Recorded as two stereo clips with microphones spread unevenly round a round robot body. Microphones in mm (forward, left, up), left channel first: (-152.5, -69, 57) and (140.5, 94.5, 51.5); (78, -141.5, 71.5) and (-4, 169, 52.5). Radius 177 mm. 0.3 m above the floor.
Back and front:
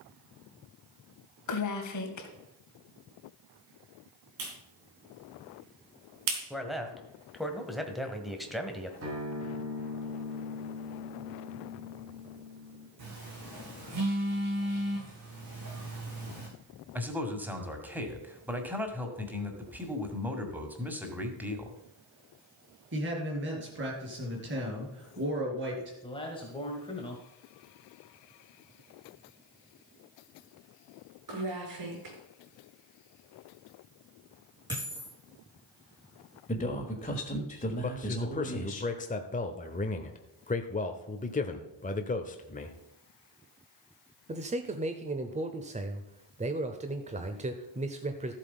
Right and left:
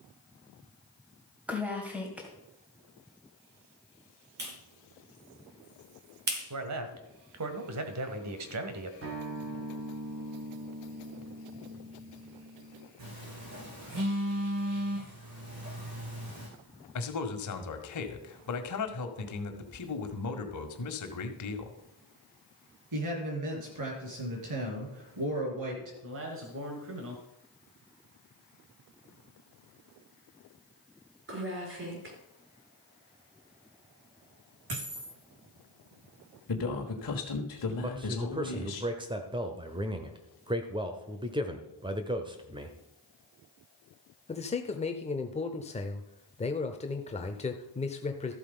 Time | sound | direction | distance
1.5 | a woman speaking | 170° right | 2.5 m
4.4 | a clap | 50° left | 4.5 m
6.5 | a man speaking | 120° left | 1.7 m
9.0 | a guitar | 65° left | 3 m
13.0 | a phone buzzing | 70° left | 6 m
16.9 | a man speaking | 55° right | 1.8 m
22.9 | a man speaking | 85° left | 5 m
26.0 | a man speaking | 135° left | 2.0 m
31.3 | a woman speaking | 55° left | 5.5 m
34.7 | a dropped coin | 105° left | 8 m
36.5 | a man speaking | 85° right | 1.6 m
37.8 | a man speaking | 160° left | 1.0 m
44.3 | a man speaking | 20° right | 0.9 m